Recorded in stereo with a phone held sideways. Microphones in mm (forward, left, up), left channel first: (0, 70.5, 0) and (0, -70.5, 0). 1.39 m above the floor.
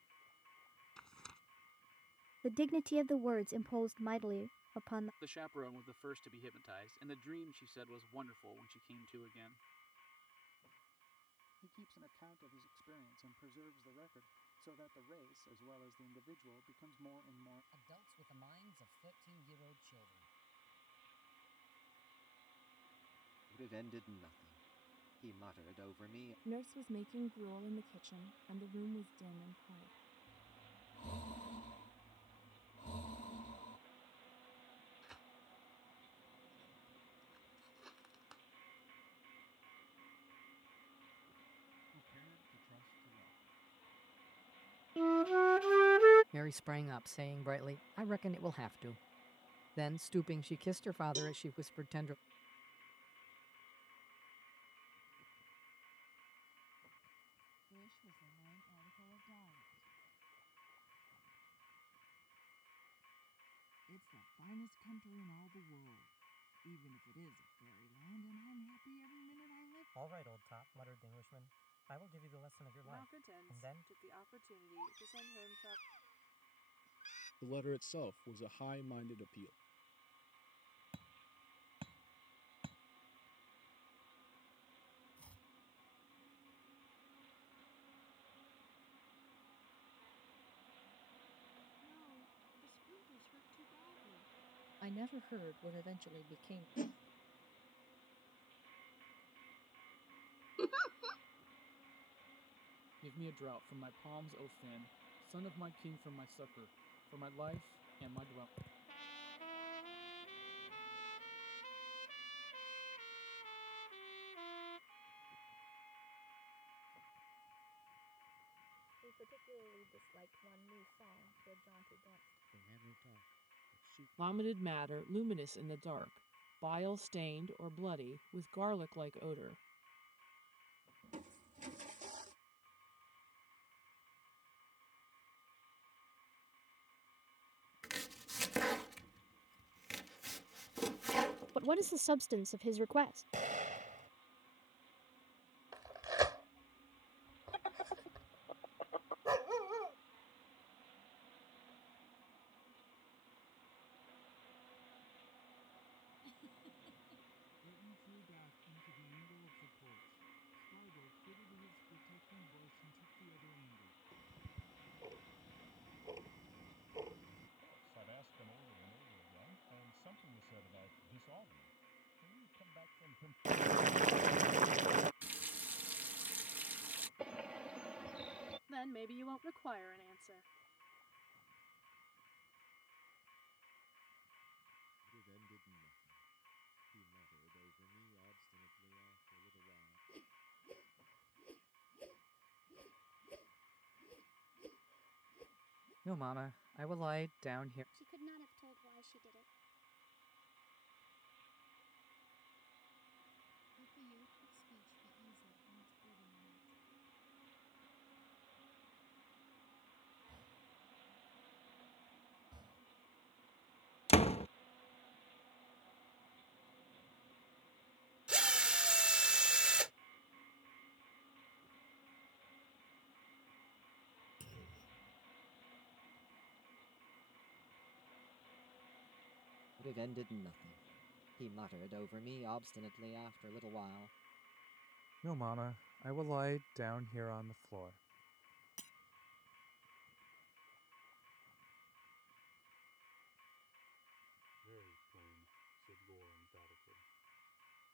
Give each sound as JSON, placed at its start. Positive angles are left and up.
{"t": 1.0, "sound": "tearing paper", "side_deg": 5}
{"t": 2.4, "sound": "a woman speaking", "side_deg": -10}
{"t": 5.2, "sound": "a man speaking", "side_deg": -10}
{"t": 11.6, "sound": "a man speaking", "side_deg": -30}
{"t": 17.7, "sound": "a man speaking", "side_deg": -80}
{"t": 23.5, "sound": "a man speaking", "side_deg": -5}
{"t": 26.4, "sound": "a woman speaking", "side_deg": -60}
{"t": 30.3, "sound": "breathing", "side_deg": 60}
{"t": 35.0, "sound": "tearing paper", "side_deg": -5}
{"t": 41.9, "sound": "a man speaking", "side_deg": -85}
{"t": 45.0, "sound": "a flute", "side_deg": -10}
{"t": 46.3, "sound": "a man speaking", "side_deg": -5}
{"t": 51.1, "sound": "a cowbell", "side_deg": -60}
{"t": 57.7, "sound": "a woman speaking", "side_deg": 30}
{"t": 63.9, "sound": "a woman speaking", "side_deg": 85}
{"t": 70.0, "sound": "a man speaking", "side_deg": -15}
{"t": 72.8, "sound": "a woman speaking", "side_deg": -15}
{"t": 74.8, "sound": "a baby crying", "side_deg": 60}
{"t": 77.4, "sound": "a man speaking", "side_deg": 70}
{"t": 80.9, "sound": "hammering", "side_deg": -40}
{"t": 85.2, "sound": "chopping", "side_deg": 10}
{"t": 91.8, "sound": "a woman speaking", "side_deg": 10}
{"t": 94.8, "sound": "a woman speaking", "side_deg": -75}
{"t": 96.8, "sound": "a whoosh", "side_deg": 70}
{"t": 100.6, "sound": "a giggle", "side_deg": 5}
{"t": 103.0, "sound": "a man speaking", "side_deg": -40}
{"t": 107.5, "sound": "tapping", "side_deg": 15}
{"t": 108.9, "sound": "a trumpet", "side_deg": 60}
{"t": 114.9, "sound": "a trumpet", "side_deg": 5}
{"t": 119.0, "sound": "a woman speaking", "side_deg": -15}
{"t": 122.5, "sound": "a man speaking", "side_deg": -90}
{"t": 124.2, "sound": "a woman speaking", "side_deg": -50}
{"t": 131.0, "sound": "crushing", "side_deg": -60}
{"t": 137.8, "sound": "chopping", "side_deg": 0}
{"t": 141.6, "sound": "a woman speaking", "side_deg": -50}
{"t": 143.3, "sound": "an explosion", "side_deg": -65}
{"t": 145.7, "sound": "tearing paper", "side_deg": -25}
{"t": 147.5, "sound": "laughter", "side_deg": 55}
{"t": 149.2, "sound": "a dog barking", "side_deg": -25}
{"t": 156.2, "sound": "a giggle", "side_deg": 35}
{"t": 157.6, "sound": "a man speaking", "side_deg": 90}
{"t": 164.1, "sound": "ticking", "side_deg": -25}
{"t": 167.6, "sound": "a man speaking", "side_deg": -45}
{"t": 173.4, "sound": "boiling", "side_deg": -60}
{"t": 175.2, "sound": "a running tap", "side_deg": -10}
{"t": 177.2, "sound": "a bird", "side_deg": -10}
{"t": 178.7, "sound": "a woman speaking", "side_deg": 0}
{"t": 185.0, "sound": "a man speaking", "side_deg": -70}
{"t": 190.1, "sound": "a whoosh", "side_deg": 10}
{"t": 196.1, "sound": "a man speaking", "side_deg": -5}
{"t": 197.9, "sound": "a woman speaking", "side_deg": -85}
{"t": 203.8, "sound": "a woman speaking", "side_deg": 70}
{"t": 210.3, "sound": "knocking", "side_deg": -30}
{"t": 214.1, "sound": "a door slam", "side_deg": 45}
{"t": 218.3, "sound": "a drill", "side_deg": -5}
{"t": 224.4, "sound": "a clunk", "side_deg": 70}
{"t": 229.8, "sound": "a man speaking", "side_deg": -40}
{"t": 235.2, "sound": "a man speaking", "side_deg": -20}
{"t": 238.8, "sound": "breaking glass", "side_deg": 60}
{"t": 244.6, "sound": "a man speaking", "side_deg": -75}